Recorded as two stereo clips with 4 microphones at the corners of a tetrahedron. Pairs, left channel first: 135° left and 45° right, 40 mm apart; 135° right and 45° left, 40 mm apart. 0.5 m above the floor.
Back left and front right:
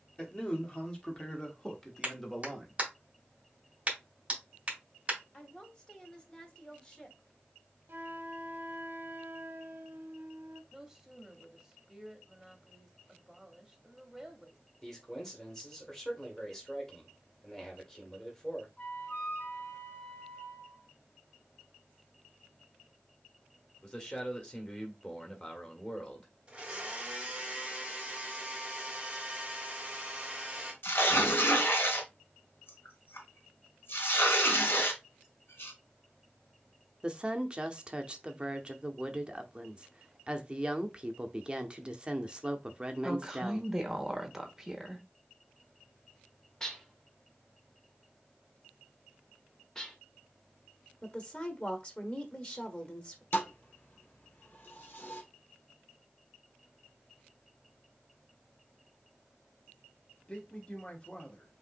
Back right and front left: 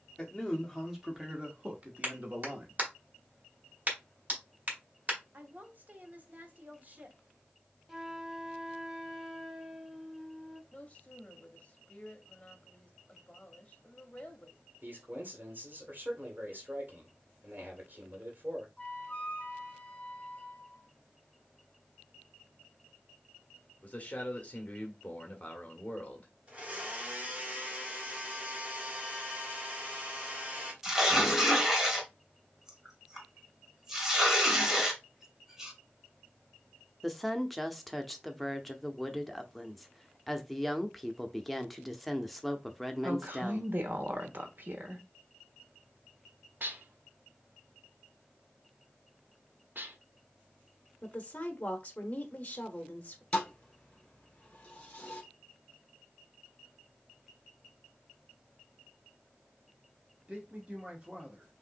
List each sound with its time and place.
0.2 s a man speaking: 160° left, 1.2 m; by 2.8 s 50° left, 1.5 m
2.0 s a clap: 5° left, 1.7 m
5.3 s a woman speaking: 70° left, 1.3 m
7.9 s a flute: 35° right, 0.7 m
10.7 s a woman speaking: 125° right, 1.1 m
14.8 s a man speaking: 55° left, 1.8 m
18.8 s a flute: 170° left, 2.0 m
23.8 s a man speaking: straight behind, 1.2 m
26.5 s a blender: 5° left, 1.6 m
30.8 s tearing paper: 125° left, 1.3 m
37.0 s a woman speaking: 45° right, 0.7 m
43.0 s a woman speaking: 35° left, 1.2 m
46.6 s dishes clattering: 60° left, 0.9 m
51.0 s a woman speaking: straight behind, 1.1 m
53.3 s a thud: 165° left, 1.6 m
60.3 s a man speaking: 90° left, 1.0 m